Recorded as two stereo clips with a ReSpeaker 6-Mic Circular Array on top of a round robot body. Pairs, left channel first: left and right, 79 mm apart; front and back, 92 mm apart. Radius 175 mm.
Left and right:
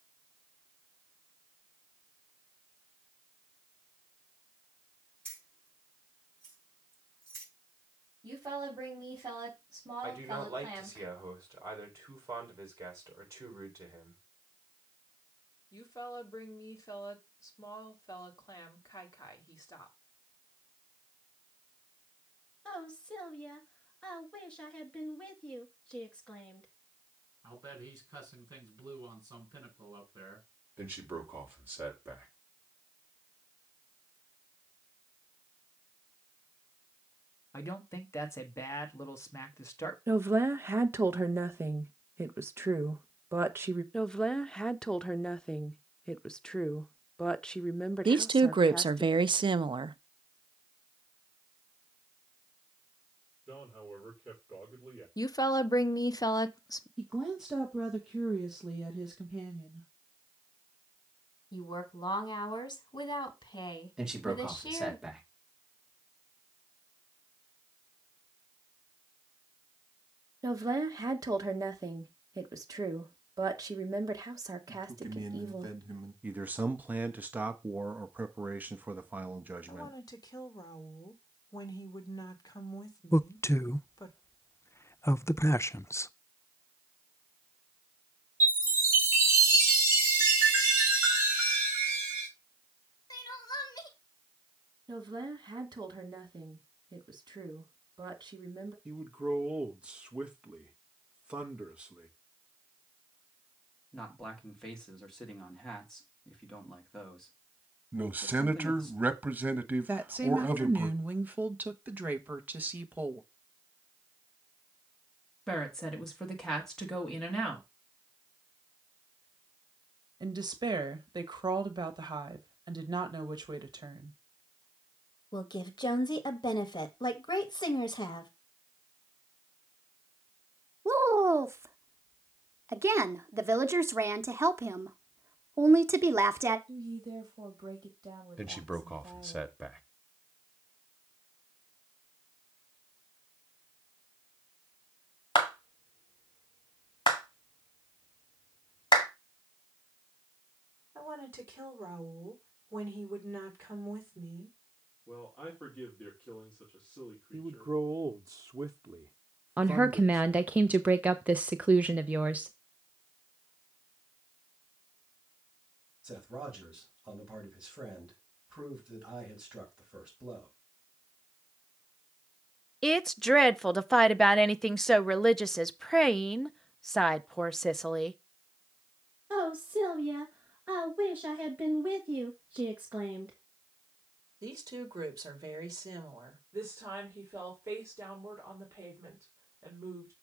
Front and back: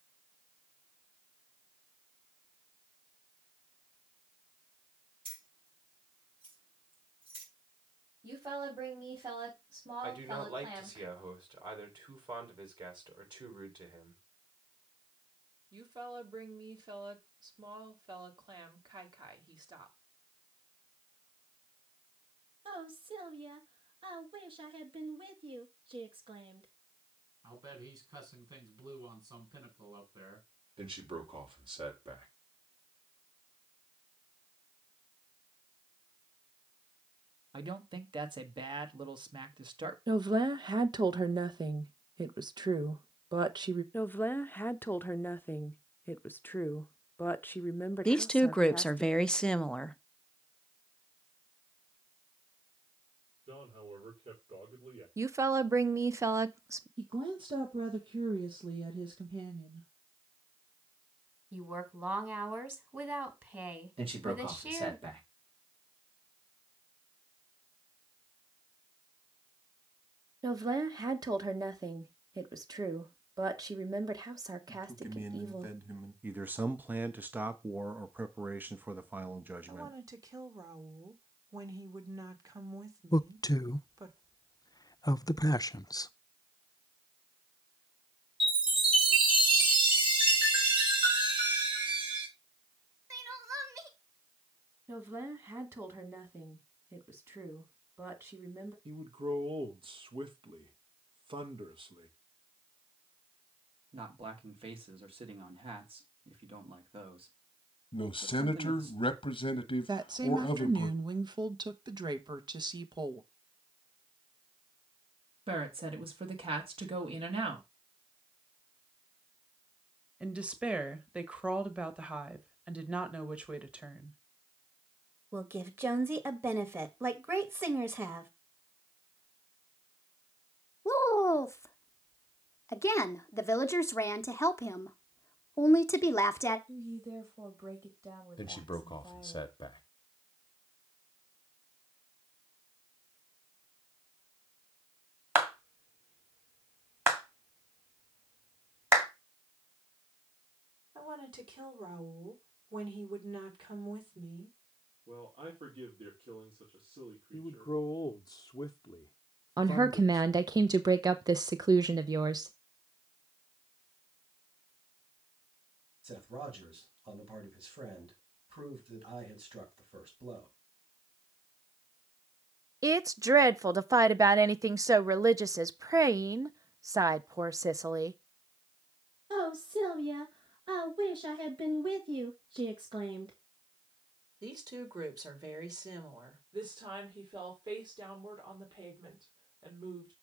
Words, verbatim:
You fella bring me fella small I do fella not like clam. to see a host either too fond of his guest or too rude to him. You fella bring me fella small fella clam kai kai. He stopped. Oh, Sylvia, I wish I had been with you, she exclaimed. I'll bet he's cussing things blue on some pinnacle up there. Then she broke off and sat back. I don't think that's a bad little smack to start. Novlin had told her nothing. It was true. But she re- Novlin had told her nothing. It was true. But she remembered These two groups are very similar. John, however, kept doggedly at You fella bring me fella... He glanced up rather curiously at his companion. You work long hours without pay. Then she broke off and sat back. Novlin had told her nothing. It was true. But she remembered how sarcastic and evil. And him. Either some plan to stop war or preparation for the final judgment. I wanted to kill Raoul when he would not come with me. Book two but... of the Passions. They don't love me. Novlin had told her nothing. It was true. But she remembered... He would grow old swiftly, thunderously. Not blacking faces or sitting on hats, if you don't like those. No but senator, is... representative, that same or afternoon, other... Wingfold took the draper to see Pole. Barrett said it was for the cats to go in and out. In despair, they crawled about the hive and did not know which way to turn. We'll give Jonesy a benefit, like great singers have. Wolf! Again, the villagers ran to help him, only to be laughed at. Do ye therefore break it down with Then she broke off and sat back. I wanted to kill Raoul when he would not come with me. Well, I forgive their killing such a silly creature. He would grow old swiftly. On her command, I came to break up this seclusion of yours. Seth Rogers, on the part of his friend, proved that I had struck the first blow. It's dreadful to fight about anything so religious as praying, sighed poor Cicely. Oh, Sylvia, I wish I had been with you, she exclaimed. These two groups are very similar. This time he fell face downward on the pavement and moved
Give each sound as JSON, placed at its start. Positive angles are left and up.
{"t": 5.2, "sound": "keys jangling", "azimuth_deg": -150, "distance_m": 5.5}
{"t": 8.2, "sound": "a woman speaking", "azimuth_deg": -140, "distance_m": 4.0}
{"t": 10.0, "sound": "a man speaking", "azimuth_deg": -140, "distance_m": 3.5}
{"t": 15.7, "sound": "a woman speaking", "azimuth_deg": 140, "distance_m": 2.0}
{"t": 22.6, "sound": "a woman speaking", "azimuth_deg": 170, "distance_m": 2.0}
{"t": 27.4, "sound": "a man speaking", "azimuth_deg": -140, "distance_m": 5.0}
{"t": 30.8, "sound": "a man speaking", "azimuth_deg": -155, "distance_m": 3.0}
{"t": 37.5, "sound": "a man speaking", "azimuth_deg": 145, "distance_m": 1.2}
{"t": 40.1, "sound": "a woman speaking", "azimuth_deg": -145, "distance_m": 0.9}
{"t": 43.9, "sound": "a woman speaking", "azimuth_deg": 25, "distance_m": 0.9}
{"t": 48.0, "sound": "a woman speaking", "azimuth_deg": -80, "distance_m": 0.6}
{"t": 53.5, "sound": "a man speaking", "azimuth_deg": -175, "distance_m": 3.0}
{"t": 55.2, "sound": "a woman speaking", "azimuth_deg": 125, "distance_m": 0.8}
{"t": 57.0, "sound": "a woman speaking", "azimuth_deg": -175, "distance_m": 1.7}
{"t": 61.5, "sound": "a woman speaking", "azimuth_deg": 115, "distance_m": 2.0}
{"t": 64.0, "sound": "a man speaking", "azimuth_deg": -170, "distance_m": 2.5}
{"t": 70.4, "sound": "a woman speaking", "azimuth_deg": -135, "distance_m": 1.4}
{"t": 74.7, "sound": "a man speaking", "azimuth_deg": -120, "distance_m": 2.0}
{"t": 76.2, "sound": "a man speaking", "azimuth_deg": -130, "distance_m": 1.0}
{"t": 79.7, "sound": "a woman speaking", "azimuth_deg": 130, "distance_m": 1.7}
{"t": 83.1, "sound": "a man speaking", "azimuth_deg": 40, "distance_m": 0.6}
{"t": 88.4, "sound": "a chime", "azimuth_deg": -145, "distance_m": 3.5}
{"t": 93.1, "sound": "crying", "azimuth_deg": 125, "distance_m": 2.0}
{"t": 94.9, "sound": "a woman speaking", "azimuth_deg": -120, "distance_m": 2.5}
{"t": 98.8, "sound": "a man speaking", "azimuth_deg": -165, "distance_m": 2.0}
{"t": 103.9, "sound": "a man speaking", "azimuth_deg": 175, "distance_m": 2.0}
{"t": 107.9, "sound": "a man speaking", "azimuth_deg": -20, "distance_m": 1.2}
{"t": 109.9, "sound": "a woman speaking", "azimuth_deg": -155, "distance_m": 1.3}
{"t": 115.5, "sound": "a woman speaking", "azimuth_deg": 175, "distance_m": 2.0}
{"t": 120.2, "sound": "a woman speaking", "azimuth_deg": -105, "distance_m": 1.4}
{"t": 125.3, "sound": "a woman speaking", "azimuth_deg": 115, "distance_m": 1.6}
{"t": 130.8, "sound": "a woman speaking", "azimuth_deg": -45, "distance_m": 1.0}
{"t": 136.7, "sound": "a woman speaking", "azimuth_deg": -125, "distance_m": 2.0}
{"t": 138.4, "sound": "a man speaking", "azimuth_deg": -10, "distance_m": 1.0}
{"t": 145.3, "sound": "a clap", "azimuth_deg": 115, "distance_m": 2.0}
{"t": 150.9, "sound": "a woman speaking", "azimuth_deg": -150, "distance_m": 4.0}
{"t": 155.1, "sound": "a man speaking", "azimuth_deg": 170, "distance_m": 2.5}
{"t": 157.3, "sound": "a man speaking", "azimuth_deg": -40, "distance_m": 0.8}
{"t": 159.6, "sound": "a woman speaking", "azimuth_deg": -155, "distance_m": 0.7}
{"t": 166.0, "sound": "a man speaking", "azimuth_deg": -165, "distance_m": 5.0}
{"t": 172.8, "sound": "a woman speaking", "azimuth_deg": 170, "distance_m": 0.7}
{"t": 179.3, "sound": "a woman speaking", "azimuth_deg": -155, "distance_m": 1.7}
{"t": 184.4, "sound": "a woman speaking", "azimuth_deg": -135, "distance_m": 2.5}
{"t": 186.5, "sound": "a woman speaking", "azimuth_deg": -145, "distance_m": 3.0}